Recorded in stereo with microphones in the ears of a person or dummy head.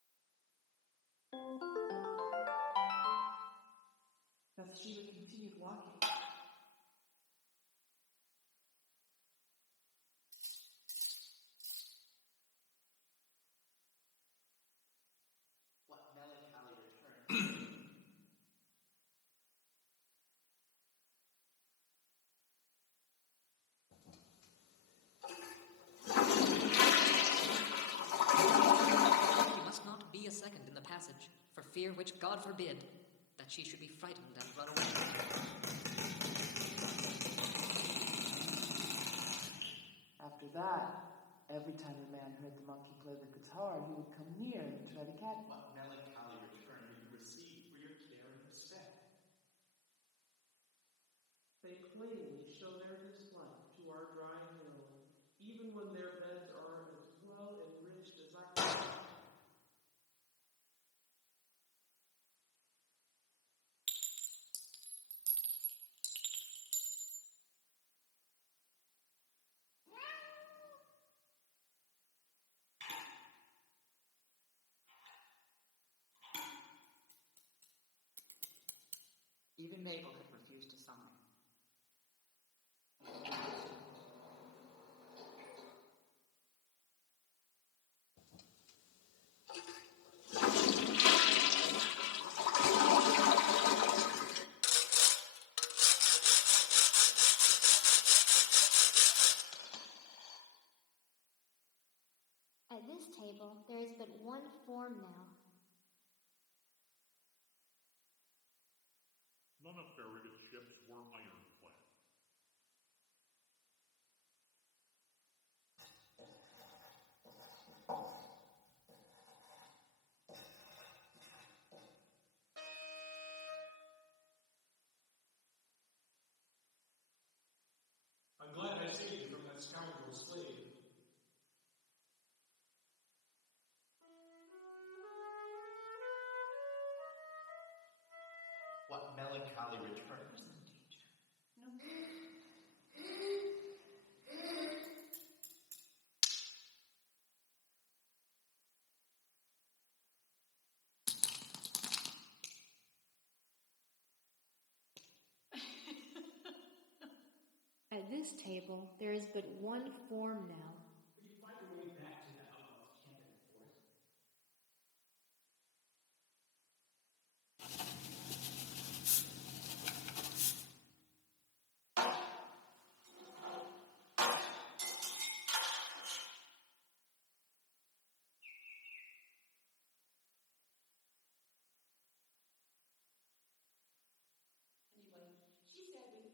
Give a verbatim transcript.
Bathsheba continued walking. What melancholy return. You must not be a second in the passage, for fear which God forbid that she should be frightened and run away. After that, every time a man heard the monkey play the guitar, he would come near and try to catch. What melancholy return did you receive for your care and respect? They plainly show their dislike to our dry hill, even when their beds are as well enriched as I can. Even Mabel had refused to sign. At this table, there is but one form now. None of Farragut's ships were ironclad. I'm glad I saved you from that scoundrel slave. What melancholy returns in danger? No. At this table, there is but one form now. Will you find your way back to the outpost camp in the forest? Anyway, she said we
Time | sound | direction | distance
1.3 | a ringtone | 35° left (ahead or behind) | 0.6 m
4.6 | a woman speaking | 45° right (ahead or behind) | 1.3 m
6.0 | tapping | 35° right (ahead or behind) | 1.1 m
10.3 | cutlery clinking | 10° right (ahead or behind) | 0.9 m
15.9 | a man speaking | 25° left (ahead or behind) | 3 m
17.3 | throat clearing | 25° left (ahead or behind) | 2 m
23.9 | a toilet flushing | 55° left (ahead or behind) | 1.1 m
29.6 | a man speaking | 70° left (ahead or behind) | 0.9 m
34.4 | a zipper | 10° right (ahead or behind) | 2.5 m
40.2 | a woman speaking | 15° right (ahead or behind) | 1.3 m
45.5 | a man speaking | 70° right (ahead or behind) | 3.5 m
51.6 | a woman speaking | 75° right (ahead or behind) | 1.5 m
58.6 | a gunshot | centre (ahead or behind) | 5 m
63.9 | a clink | 40° right (ahead or behind) | 0.6 m
69.9 | a cat meowing | 30° left (ahead or behind) | 1.9 m
72.8 | a camera shutter | 35° right (ahead or behind) | 4.5 m
76.8 | scissors | 15° right (ahead or behind) | 0.9 m
78.2 | scissors | 15° right (ahead or behind) | 0.5 m
79.6 | a woman speaking | 20° right (ahead or behind) | 0.9 m
83.0 | a sliding door | 30° right (ahead or behind) | 2 m
88.2 | a toilet flushing | 70° left (ahead or behind) | 0.6 m
94.6 | sawing | 65° left (ahead or behind) | 0.5 m
99.5 | a dropped coin | 40° left (ahead or behind) | 1.8 m
102.7 | a woman speaking | 20° left (ahead or behind) | 1.0 m
109.6 | a man speaking | 15° right (ahead or behind) | 0.8 m
115.8 | writing | 15° right (ahead or behind) | 6 m
122.6 | an alarm | 60° right (ahead or behind) | 2.5 m
128.4 | a man speaking | 75° right (ahead or behind) | 3 m
134.0 | a flute | 80° right | 2.5 m
138.9 | a man speaking | 15° left (ahead or behind) | 4 m
140.3 | a woman speaking | 5° right (ahead or behind) | 2.5 m
141.8 | breathing | 45° right (ahead or behind) | 5 m
144.8 | scissors | 65° right (ahead or behind) | 1.8 m
146.2 | breaking glass | 50° left (ahead or behind) | 1.2 m
151.1 | dripping | centre (ahead or behind) | 0.6 m
152.4 | a finger snap | 35° right (ahead or behind) | 0.8 m
155.5 | a giggle | centre (ahead or behind) | 1.3 m
157.9 | a woman speaking | 45° right (ahead or behind) | 0.7 m
161.2 | a man speaking | 65° right (ahead or behind) | 3.5 m
167.6 | writing | 30° left (ahead or behind) | 0.7 m
172.0 | dishes clattering | 75° right (ahead or behind) | 1.7 m
178.4 | a bird | 10° right (ahead or behind) | 3 m
184.9 | a woman speaking | 30° right (ahead or behind) | 5.5 m